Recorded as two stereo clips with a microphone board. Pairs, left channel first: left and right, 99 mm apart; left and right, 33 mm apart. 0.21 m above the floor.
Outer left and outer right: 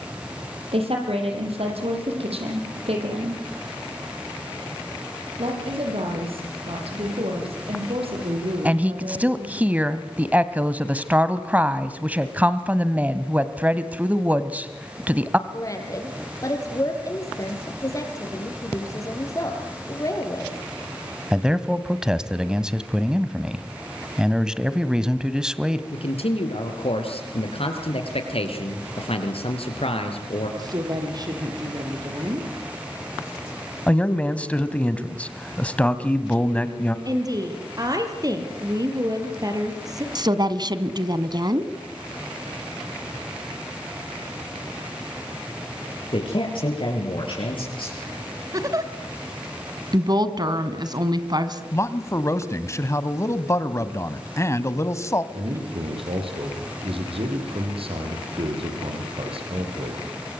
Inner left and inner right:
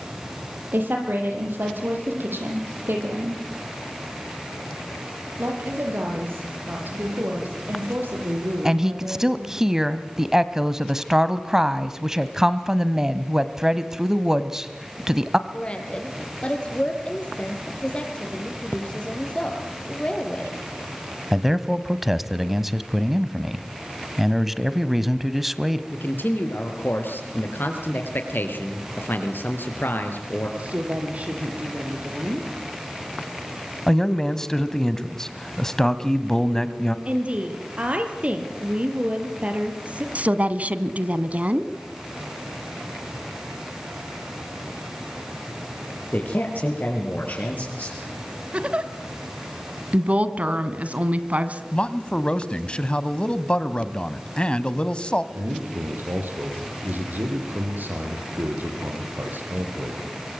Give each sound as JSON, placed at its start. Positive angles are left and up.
{"t": 0.7, "sound": "a woman speaking", "side_deg": -75, "distance_m": 6.5}
{"t": 5.4, "sound": "a woman speaking", "side_deg": -70, "distance_m": 9.0}
{"t": 8.7, "sound": "a woman speaking", "side_deg": -15, "distance_m": 1.1}
{"t": 15.5, "sound": "a woman speaking", "side_deg": 35, "distance_m": 5.5}
{"t": 21.3, "sound": "a man speaking", "side_deg": -5, "distance_m": 1.2}
{"t": 25.9, "sound": "a man speaking", "side_deg": 75, "distance_m": 4.5}
{"t": 30.6, "sound": "a woman speaking", "side_deg": -40, "distance_m": 6.0}
{"t": 33.9, "sound": "a man speaking", "side_deg": 15, "distance_m": 1.7}
{"t": 37.0, "sound": "a woman speaking", "side_deg": -40, "distance_m": 4.5}
{"t": 40.1, "sound": "a woman speaking", "side_deg": -45, "distance_m": 1.4}
{"t": 46.1, "sound": "a man speaking", "side_deg": 55, "distance_m": 5.0}
{"t": 48.5, "sound": "a giggle", "side_deg": -35, "distance_m": 1.6}
{"t": 49.9, "sound": "a woman speaking", "side_deg": -45, "distance_m": 2.5}
{"t": 51.7, "sound": "a man speaking", "side_deg": 30, "distance_m": 1.5}
{"t": 55.3, "sound": "a man speaking", "side_deg": -70, "distance_m": 7.0}